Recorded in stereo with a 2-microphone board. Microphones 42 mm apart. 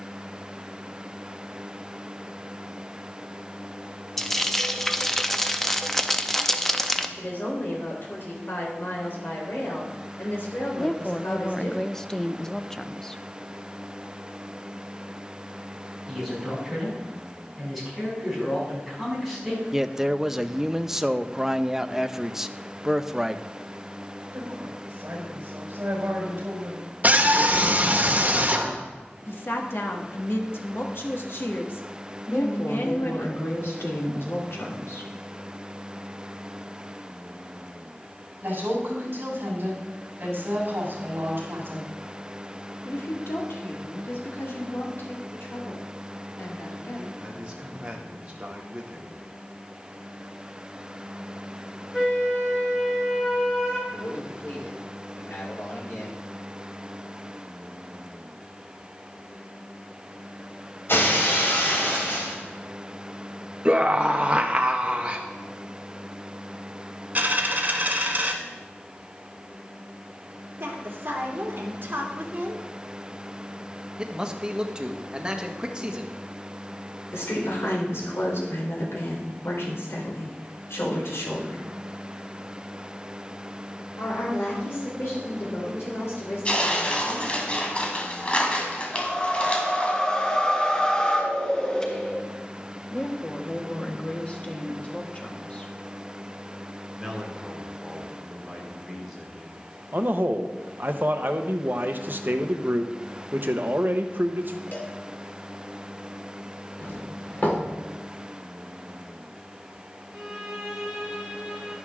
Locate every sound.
4.2 s frying: 10° left (ahead or behind), 0.7 m
7.2 s a woman speaking: 55° left (ahead or behind), 3.5 m
10.8 s a woman speaking: 10° left (ahead or behind), 0.5 m
16.1 s a man speaking: centre (ahead or behind), 6.5 m
19.7 s a man speaking: 10° right (ahead or behind), 0.5 m
24.3 s a woman speaking: 50° right (ahead or behind), 4.5 m
27.0 s a scream: 40° right (ahead or behind), 1.5 m
29.3 s a woman speaking: 60° left (ahead or behind), 1.7 m
32.3 s a woman speaking: 70° left (ahead or behind), 2.5 m
38.4 s a woman speaking: 50° right (ahead or behind), 6 m
42.9 s a woman speaking: 65° left (ahead or behind), 2 m
47.2 s a man speaking: 25° right (ahead or behind), 2.5 m
51.9 s a flute: 5° left (ahead or behind), 4.5 m
53.9 s a man speaking: 65° left (ahead or behind), 4.5 m
60.9 s breaking glass: 60° left (ahead or behind), 3.5 m
63.6 s a scream: 25° right (ahead or behind), 0.7 m
67.2 s a dropped coin: 40° right (ahead or behind), 1.4 m
70.6 s a woman speaking: 55° right (ahead or behind), 3 m
74.0 s a man speaking: 20° right (ahead or behind), 1.3 m
77.1 s a woman speaking: 75° left (ahead or behind), 4 m
84.0 s a woman speaking: 80° left, 3.5 m
86.5 s tearing paper: 25° left (ahead or behind), 2 m
88.9 s a whoosh: 20° left (ahead or behind), 4 m
92.9 s a woman speaking: 30° left (ahead or behind), 1.8 m
97.0 s a man speaking: 5° right (ahead or behind), 2.5 m
99.9 s a man speaking: 50° right (ahead or behind), 0.9 m
104.7 s a cowbell: 45° left (ahead or behind), 1.8 m
106.8 s a doorbell: 40° left (ahead or behind), 4 m
110.1 s a violin: 10° right (ahead or behind), 3 m